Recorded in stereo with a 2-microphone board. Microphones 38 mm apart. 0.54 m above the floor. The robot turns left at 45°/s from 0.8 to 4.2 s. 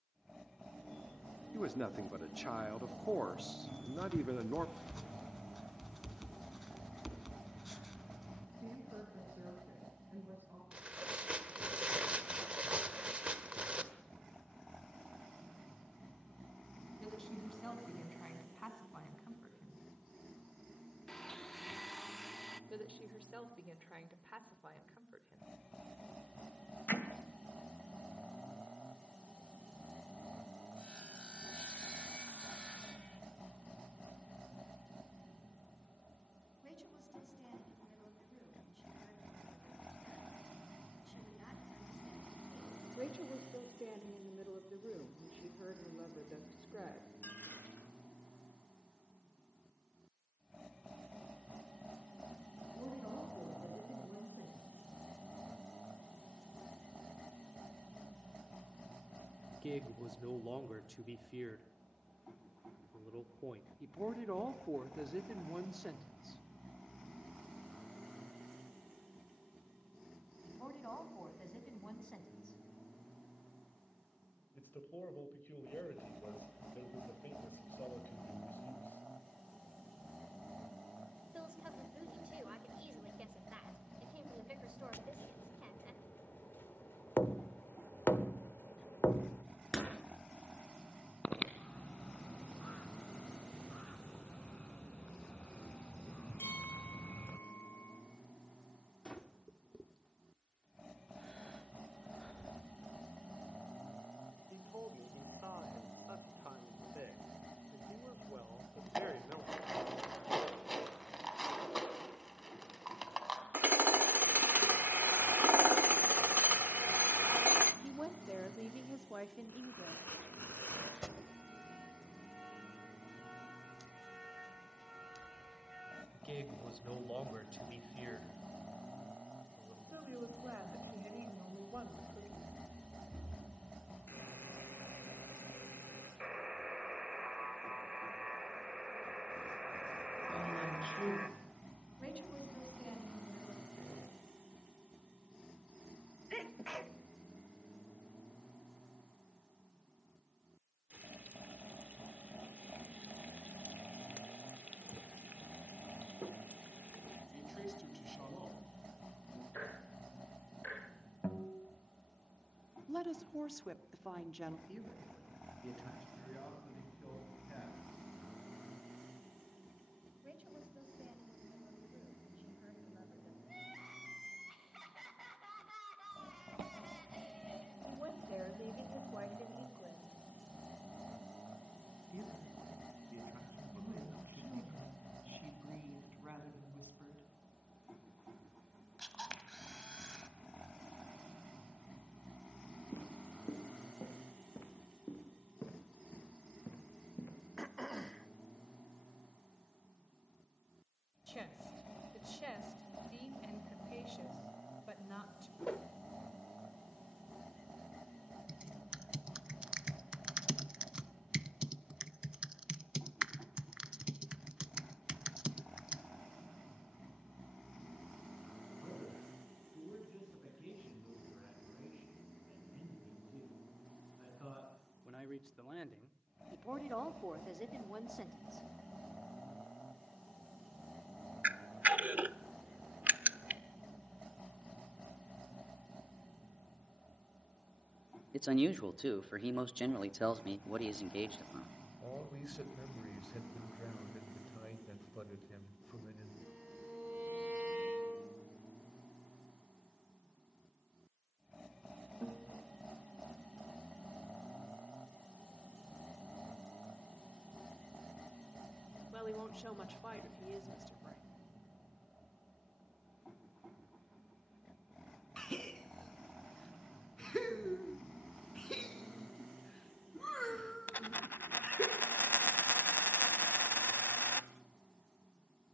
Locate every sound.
1.5 s a man speaking: 25° left (ahead or behind), 0.7 m; by 4.7 s 20° right (ahead or behind), 0.7 m
3.7 s writing: 25° left (ahead or behind), 3 m; by 8.5 s centre (ahead or behind), 3 m
8.6 s a woman speaking: 75° right (ahead or behind), 6.5 m
10.7 s tearing paper: 30° right (ahead or behind), 1.9 m
17.0 s a woman speaking: 10° left (ahead or behind), 4.5 m
21.1 s a blender: 15° left (ahead or behind), 0.9 m
22.7 s a woman speaking: 35° right (ahead or behind), 1.9 m
26.9 s hammering: 60° left (ahead or behind), 2.5 m
30.8 s sawing: 30° left (ahead or behind), 3.5 m
36.6 s a woman speaking: 20° left (ahead or behind), 5.5 m
43.0 s a woman speaking: 30° right (ahead or behind), 1.4 m
47.2 s dishes clattering: 55° left (ahead or behind), 5.5 m
52.6 s a woman speaking: 65° right (ahead or behind), 6.5 m
59.5 s a man speaking: centre (ahead or behind), 0.8 m
63.8 s a woman speaking: 5° right (ahead or behind), 1.0 m
70.4 s a woman speaking: 20° left (ahead or behind), 3 m
74.5 s a man speaking: 60° left (ahead or behind), 3 m
81.3 s a woman speaking: 35° right (ahead or behind), 2.5 m
84.9 s tapping: 70° left (ahead or behind), 0.8 m
89.7 s a door slam: 10° left (ahead or behind), 6.5 m
91.2 s breathing: 35° left (ahead or behind), 1.2 m
96.4 s a bell: 80° left, 9 m
99.0 s breathing: 25° left (ahead or behind), 1.3 m
104.5 s a man speaking: 60° right (ahead or behind), 1.3 m
108.9 s dishes clattering: 15° right (ahead or behind), 3 m
113.5 s hammering: 50° right (ahead or behind), 1.0 m
117.8 s a woman speaking: 10° left (ahead or behind), 0.8 m
119.5 s tearing paper: 60° left (ahead or behind), 6 m
121.0 s an alarm: 20° right (ahead or behind), 3 m
126.1 s a man speaking: 30° left (ahead or behind), 2.5 m
129.9 s a woman speaking: 55° right (ahead or behind), 3 m
131.7 s running footsteps: 40° left (ahead or behind), 3.5 m; by 134.0 s 30° left (ahead or behind), 7 m
134.1 s a buzzer: 80° left, 9.5 m
136.2 s a buzzer: 15° right (ahead or behind), 1.5 m
140.3 s a woman speaking: 20° left (ahead or behind), 9 m
142.0 s a woman speaking: 25° left (ahead or behind), 4.5 m
143.7 s a squeak: 60° left (ahead or behind), 9 m
146.3 s a sneeze: 15° left (ahead or behind), 0.8 m
150.9 s frying: 45° right (ahead or behind), 1.3 m
157.3 s a man speaking: 5° right (ahead or behind), 4.5 m
159.5 s ticking: 45° left (ahead or behind), 6.5 m
161.2 s a guitar: 50° left (ahead or behind), 2 m
162.9 s a woman speaking: centre (ahead or behind), 1.0 m
164.7 s a man speaking: 10° left (ahead or behind), 6 m
166.2 s a man speaking: 25° left (ahead or behind), 4 m
170.2 s a woman speaking: 30° right (ahead or behind), 3.5 m
173.5 s crying: 5° right (ahead or behind), 3 m
177.8 s a woman speaking: 45° right (ahead or behind), 2.5 m
182.1 s a man speaking: 70° right (ahead or behind), 4.5 m
183.7 s a woman speaking: 45° right (ahead or behind), 4.5 m
189.0 s a camera shutter: 25° left (ahead or behind), 2 m
192.9 s footsteps: 80° left, 5 m; by 197.4 s 65° left (ahead or behind), 4 m
197.6 s throat clearing: 20° left (ahead or behind), 0.7 m
201.3 s a woman speaking: 5° left (ahead or behind), 2.5 m
205.6 s a whoosh: 25° left (ahead or behind), 0.6 m
208.5 s typing on a keyboard: 30° right (ahead or behind), 0.6 m
218.8 s a man speaking: 15° right (ahead or behind), 6.5 m
225.1 s a man speaking: 20° left (ahead or behind), 0.9 m
226.5 s a woman speaking: 10° left (ahead or behind), 1.1 m
231.4 s a camera shutter: 45° right (ahead or behind), 0.6 m
238.3 s a man speaking: 20° right (ahead or behind), 0.7 m
242.0 s a man speaking: 5° left (ahead or behind), 3 m
246.4 s a violin: 40° right (ahead or behind), 9.5 m
252.2 s a guitar: 20° left (ahead or behind), 10 m
259.1 s a woman speaking: 5° left (ahead or behind), 1.7 m
265.4 s a gasp: 15° left (ahead or behind), 1.8 m
270.9 s a dropped coin: 60° left (ahead or behind), 0.6 m